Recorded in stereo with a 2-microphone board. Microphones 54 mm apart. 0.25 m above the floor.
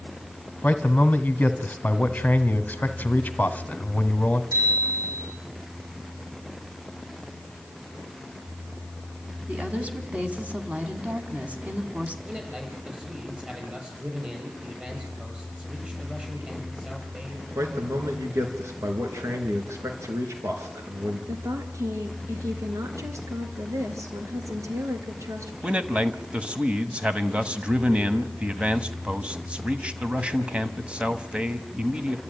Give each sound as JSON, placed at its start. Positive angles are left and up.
{"t": 0.6, "sound": "a man speaking", "side_deg": 30, "distance_m": 1.5}
{"t": 4.5, "sound": "a bicycle bell", "side_deg": -80, "distance_m": 8.5}
{"t": 9.5, "sound": "a woman speaking", "side_deg": -25, "distance_m": 2.5}
{"t": 12.2, "sound": "a man speaking", "side_deg": -20, "distance_m": 7.0}
{"t": 17.6, "sound": "a man speaking", "side_deg": -70, "distance_m": 4.5}
{"t": 21.3, "sound": "a woman speaking", "side_deg": -75, "distance_m": 3.5}
{"t": 25.6, "sound": "a man speaking", "side_deg": -20, "distance_m": 1.3}